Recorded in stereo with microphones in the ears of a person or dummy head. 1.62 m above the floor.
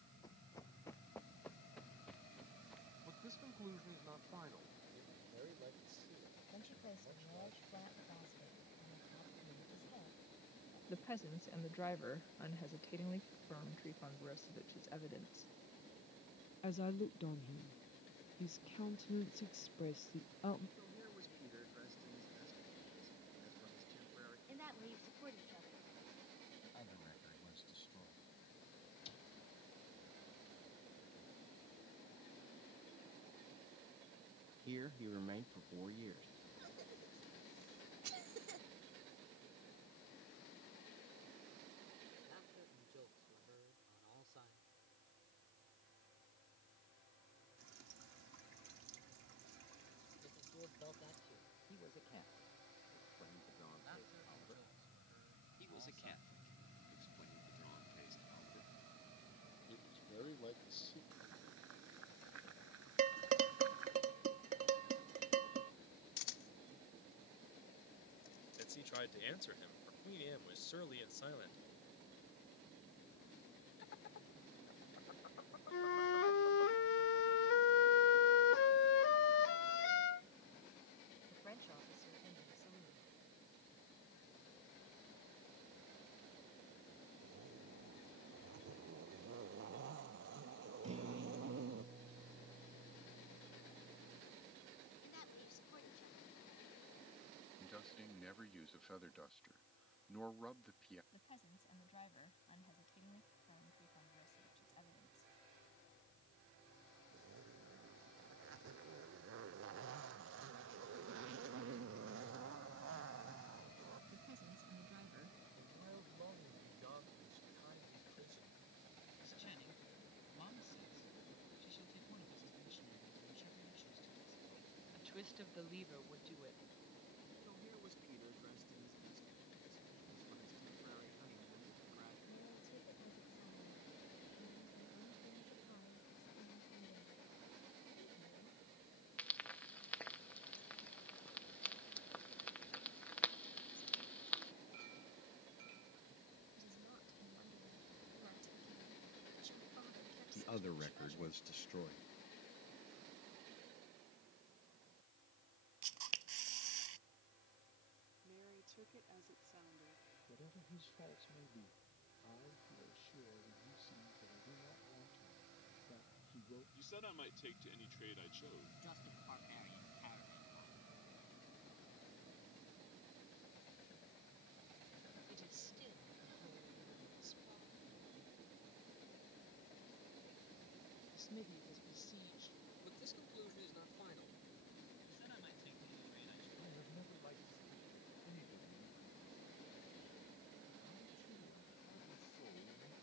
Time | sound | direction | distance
0.2 | running footsteps | 20° left (ahead or behind) | ?
3.0 | a man speaking | 15° right (ahead or behind) | ?
4.9 | a man speaking | 55° right (ahead or behind) | ?
6.5 | a woman speaking | 40° left (ahead or behind) | ?
10.9 | a woman speaking | 15° left (ahead or behind) | ?
16.6 | a woman speaking | 35° left (ahead or behind) | ?
20.8 | a man speaking | 20° right (ahead or behind) | ?
24.5 | a woman speaking | 10° right (ahead or behind) | ?
26.6 | a man speaking | 25° left (ahead or behind) | ?
29.1 | a cupboard door | 30° left (ahead or behind) | ?
34.7 | a man speaking | 25° right (ahead or behind) | ?
36.6 | a cough | 65° right (ahead or behind) | ?
42.3 | a man speaking | 85° right | ?
47.6 | dripping | 80° right | ?
50.2 | a man speaking | 30° left (ahead or behind) | ?
51.7 | a man speaking | 30° left (ahead or behind) | ?
53.8 | a man speaking | 65° right (ahead or behind) | ?
55.6 | a man speaking | 45° left (ahead or behind) | ?
59.7 | a man speaking | 25° left (ahead or behind) | ?
61.1 | boiling | 85° right | ?
63.0 | dishes clattering | 40° right (ahead or behind) | ?
66.2 | a camera shutter | 70° left (ahead or behind) | ?
68.6 | a man speaking | 50° left (ahead or behind) | ?
73.8 | laughter | 55° left (ahead or behind) | ?
75.7 | a flute | 60° left (ahead or behind) | ?
81.3 | a woman speaking | 15° left (ahead or behind) | ?
87.2 | a zipper | 65° right (ahead or behind) | ?
90.8 | a guitar | 35° right (ahead or behind) | ?
95.0 | a woman speaking | 80° left | ?
97.6 | a man speaking | 5° left (ahead or behind) | ?
101.1 | a woman speaking | 35° left (ahead or behind) | ?
107.1 | a zipper | 65° right (ahead or behind) | ?
114.1 | a woman speaking | 65° right (ahead or behind) | ?
115.6 | a man speaking | 85° right | ?
119.2 | a man speaking | 35° left (ahead or behind) | ?
124.9 | a woman speaking | 5° right (ahead or behind) | ?
127.5 | a man speaking | 45° right (ahead or behind) | ?
132.3 | a woman speaking | 60° left (ahead or behind) | ?
139.2 | frying | 10° left (ahead or behind) | ?
144.7 | a clink | 70° right (ahead or behind) | ?
146.6 | a woman speaking | 80° right | ?
150.3 | a man speaking | 45° left (ahead or behind) | ?
155.8 | a camera shutter | 80° right | ?
158.2 | a woman speaking | 40° right (ahead or behind) | ?
160.3 | a man speaking | 35° left (ahead or behind) | ?
166.8 | a man speaking | 40° left (ahead or behind) | ?
168.8 | a man speaking | 50° left (ahead or behind) | ?
175.3 | a woman speaking | 45° right (ahead or behind) | ?
181.1 | a woman speaking | 20° left (ahead or behind) | ?
182.8 | a man speaking | 55° left (ahead or behind) | ?
185.1 | a man speaking | 60° left (ahead or behind) | ?
186.6 | a man speaking | 55° left (ahead or behind) | ?